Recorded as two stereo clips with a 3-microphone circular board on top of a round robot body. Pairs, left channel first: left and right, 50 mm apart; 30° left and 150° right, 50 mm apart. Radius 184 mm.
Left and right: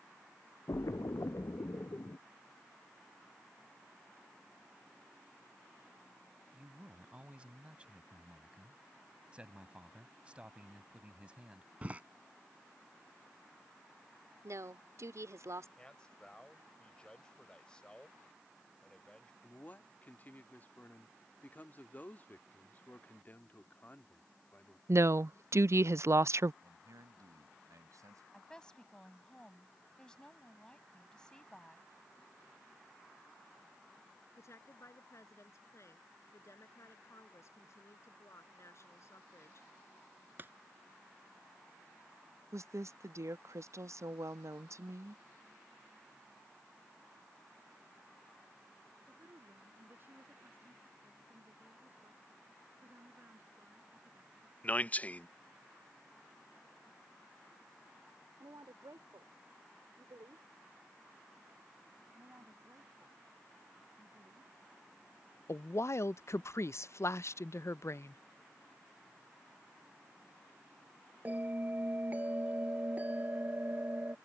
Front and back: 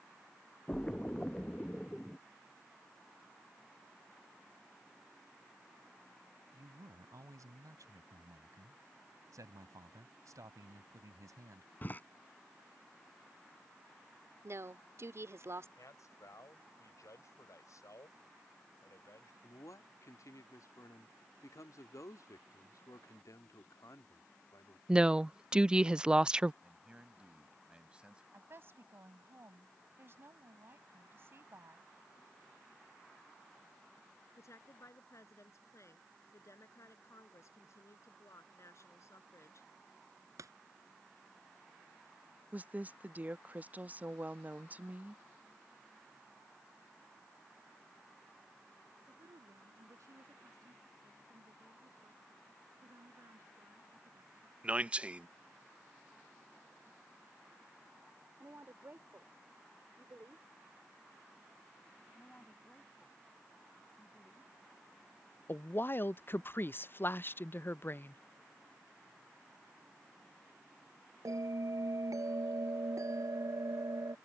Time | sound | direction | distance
0.7 | a splash | 100° left | ?
6.5 | a man speaking | 160° right | ?
11.8 | a door slam | 25° right | ?
14.4 | a woman speaking | 115° right | ?
15.8 | a man speaking | 15° left | ?
19.4 | a man speaking | 35° left | ?
24.9 | a woman speaking | 80° right | ?
26.6 | a man speaking | 80° right | ?
28.3 | a woman speaking | 165° left | ?
34.4 | a woman speaking | 60° left | ?
40.4 | a pop | 140° right | ?
42.5 | a woman speaking | 95° right | ?
49.1 | a woman speaking | 140° right | ?
54.6 | a man speaking | 145° left | ?
58.4 | a woman speaking | 105° right | ?
62.1 | a woman speaking | 40° right | ?
65.5 | a woman speaking | 70° left | ?
71.2 | a bell | 150° right | ?